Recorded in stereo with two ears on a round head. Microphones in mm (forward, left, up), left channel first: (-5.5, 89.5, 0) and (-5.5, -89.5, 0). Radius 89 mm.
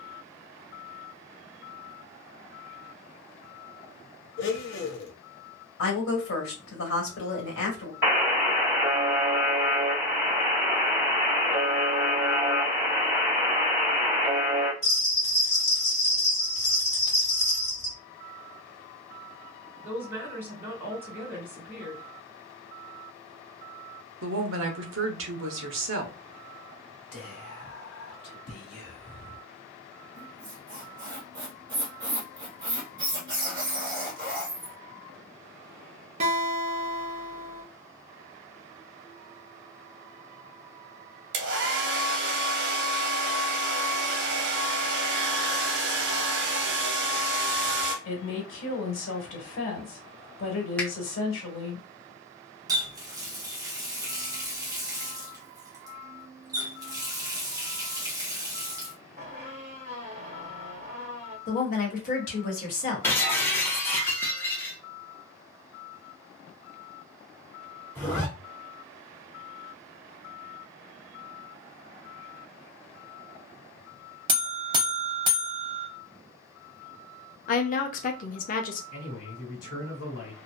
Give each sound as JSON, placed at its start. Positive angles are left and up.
{"t": 4.4, "sound": "a blender", "side_deg": 60, "distance_m": 0.7}
{"t": 5.8, "sound": "a woman speaking", "side_deg": 70, "distance_m": 1.3}
{"t": 8.0, "sound": "a buzzer", "side_deg": -15, "distance_m": 1.8}
{"t": 14.8, "sound": "a bell", "side_deg": 40, "distance_m": 1.7}
{"t": 19.8, "sound": "a woman speaking", "side_deg": -10, "distance_m": 1.5}
{"t": 24.2, "sound": "a woman speaking", "side_deg": -70, "distance_m": 0.7}
{"t": 27.1, "sound": "whispering", "side_deg": 80, "distance_m": 1.3}
{"t": 30.1, "sound": "a squeak", "side_deg": -25, "distance_m": 1.7}
{"t": 36.2, "sound": "a guitar", "side_deg": -35, "distance_m": 0.8}
{"t": 41.3, "sound": "a hair dryer", "side_deg": -60, "distance_m": 0.6}
{"t": 48.0, "sound": "a woman speaking", "side_deg": 70, "distance_m": 1.4}
{"t": 50.8, "sound": "a finger snap", "side_deg": 5, "distance_m": 1.0}
{"t": 52.7, "sound": "a running tap", "side_deg": -20, "distance_m": 0.8}
{"t": 59.2, "sound": "a squeak", "side_deg": -40, "distance_m": 1.4}
{"t": 61.5, "sound": "a woman speaking", "side_deg": 40, "distance_m": 1.1}
{"t": 63.0, "sound": "breaking glass", "side_deg": 10, "distance_m": 0.6}
{"t": 68.0, "sound": "a zipper", "side_deg": 10, "distance_m": 1.3}
{"t": 74.3, "sound": "a buzzer", "side_deg": -25, "distance_m": 0.5}
{"t": 77.5, "sound": "a woman speaking", "side_deg": 40, "distance_m": 0.6}
{"t": 78.9, "sound": "a man speaking", "side_deg": 75, "distance_m": 1.3}